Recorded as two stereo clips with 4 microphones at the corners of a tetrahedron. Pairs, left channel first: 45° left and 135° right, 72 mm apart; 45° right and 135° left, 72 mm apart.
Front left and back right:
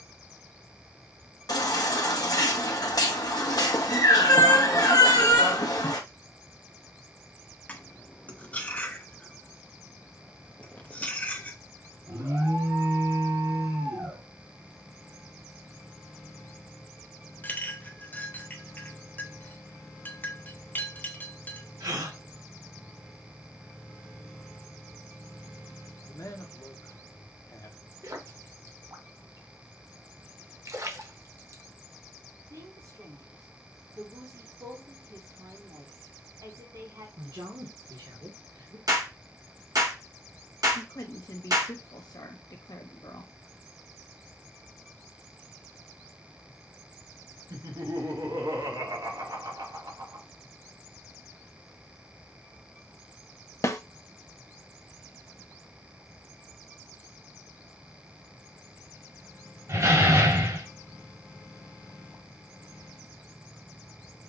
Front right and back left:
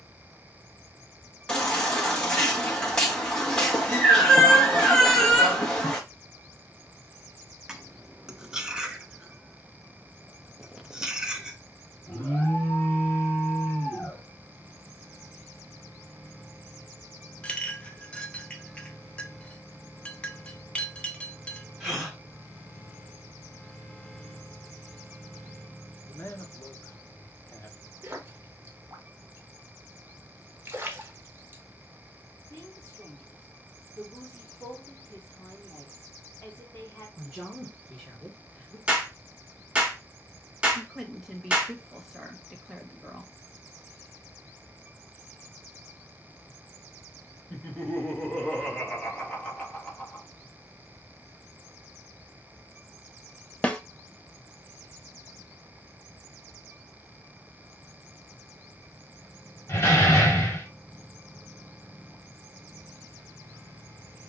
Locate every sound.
1.5 s a baby crying: 35° left, 1.3 m
7.7 s cutlery clinking: 70° left, 0.8 m
12.1 s an alarm: 110° right, 3 m
17.4 s a clink: 15° left, 0.8 m
21.8 s a gasp: 130° right, 2.5 m
26.1 s a man speaking: 10° left, 1.3 m
28.0 s a splash: 165° right, 1.2 m
32.5 s a woman speaking: 105° right, 3.5 m
37.2 s a man speaking: 130° right, 2.5 m
38.9 s a clap: 150° right, 2.5 m
40.8 s a woman speaking: 50° left, 1.6 m
47.5 s laughter: 125° right, 2 m
53.6 s a snare drum: 25° left, 0.7 m
59.7 s a door slam: 95° right, 2.5 m